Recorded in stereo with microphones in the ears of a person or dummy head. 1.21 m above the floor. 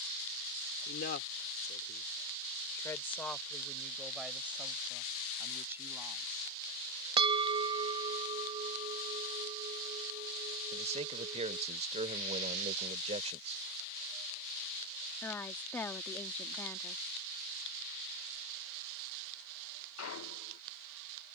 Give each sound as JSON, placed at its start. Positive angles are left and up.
{"t": 0.9, "sound": "a woman speaking", "side_deg": 70}
{"t": 7.2, "sound": "a bell", "side_deg": -30}
{"t": 10.7, "sound": "a man speaking", "side_deg": -35}
{"t": 15.2, "sound": "a woman speaking", "side_deg": 10}
{"t": 20.0, "sound": "a clunk", "side_deg": 90}